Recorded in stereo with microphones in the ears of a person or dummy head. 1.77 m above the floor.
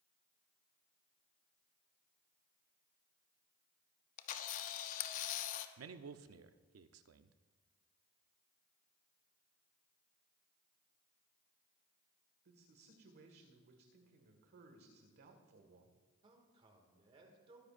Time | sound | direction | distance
4.2 | a camera shutter | 45° left (ahead or behind) | 0.8 m
5.8 | a man speaking | 80° right | 0.7 m
12.4 | a man speaking | 55° right (ahead or behind) | 1.9 m
16.2 | a man speaking | 35° right (ahead or behind) | 2 m